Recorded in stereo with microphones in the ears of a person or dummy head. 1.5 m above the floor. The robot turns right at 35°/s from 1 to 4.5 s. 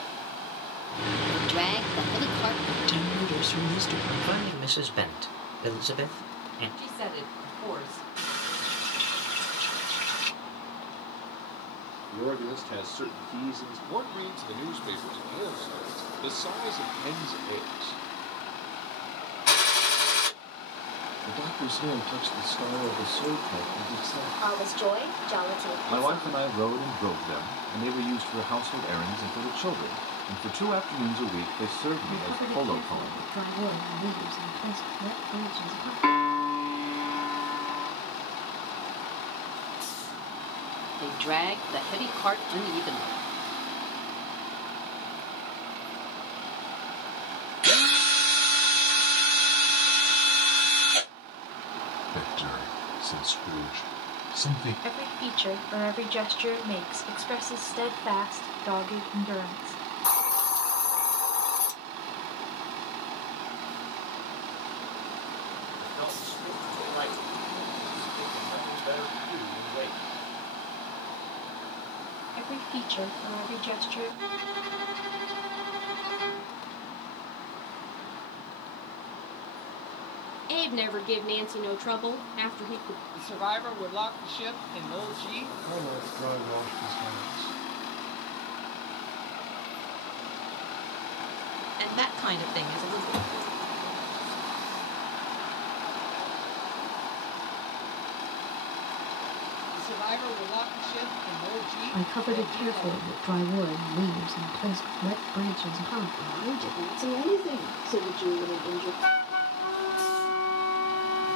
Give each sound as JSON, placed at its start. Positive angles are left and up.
{"t": 1.3, "sound": "a woman speaking", "azimuth_deg": -10, "distance_m": 0.5}
{"t": 2.6, "sound": "a woman speaking", "azimuth_deg": 25, "distance_m": 1.0}
{"t": 4.1, "sound": "a man speaking", "side_deg": -70, "distance_m": 1.0}
{"t": 6.8, "sound": "a woman speaking", "side_deg": -25, "distance_m": 1.7}
{"t": 8.2, "sound": "a running tap", "side_deg": -45, "distance_m": 1.5}
{"t": 12.1, "sound": "a man speaking", "side_deg": -45, "distance_m": 0.8}
{"t": 13.9, "sound": "a man speaking", "side_deg": -25, "distance_m": 0.7}
{"t": 19.5, "sound": "a gunshot", "side_deg": 55, "distance_m": 1.5}
{"t": 21.3, "sound": "a man speaking", "side_deg": -20, "distance_m": 0.6}
{"t": 24.4, "sound": "a woman speaking", "side_deg": -25, "distance_m": 1.5}
{"t": 25.9, "sound": "a man speaking", "side_deg": -25, "distance_m": 0.5}
{"t": 32.1, "sound": "a woman speaking", "side_deg": -70, "distance_m": 1.3}
{"t": 36.0, "sound": "a piano", "side_deg": 0, "distance_m": 1.3}
{"t": 41.0, "sound": "a woman speaking", "side_deg": -5, "distance_m": 0.8}
{"t": 47.6, "sound": "a drill", "side_deg": -35, "distance_m": 1.0}
{"t": 52.1, "sound": "a man speaking", "side_deg": 10, "distance_m": 0.9}
{"t": 54.8, "sound": "a woman speaking", "side_deg": -10, "distance_m": 1.0}
{"t": 60.0, "sound": "a hiss", "side_deg": 50, "distance_m": 0.9}
{"t": 65.8, "sound": "a man speaking", "side_deg": -60, "distance_m": 1.6}
{"t": 72.4, "sound": "a woman speaking", "side_deg": 40, "distance_m": 1.4}
{"t": 74.2, "sound": "a violin", "side_deg": -60, "distance_m": 1.9}
{"t": 80.5, "sound": "a woman speaking", "side_deg": 50, "distance_m": 0.6}
{"t": 83.1, "sound": "a woman speaking", "side_deg": 0, "distance_m": 0.7}
{"t": 85.6, "sound": "a man speaking", "side_deg": -45, "distance_m": 0.8}
{"t": 91.8, "sound": "a woman speaking", "side_deg": -55, "distance_m": 0.8}
{"t": 93.1, "sound": "a thud", "side_deg": -40, "distance_m": 1.0}
{"t": 99.7, "sound": "a woman speaking", "side_deg": 40, "distance_m": 0.6}
{"t": 101.9, "sound": "a woman speaking", "side_deg": -15, "distance_m": 1.7}
{"t": 106.2, "sound": "a woman speaking", "side_deg": 15, "distance_m": 0.7}
{"t": 109.0, "sound": "a flute", "side_deg": 75, "distance_m": 0.9}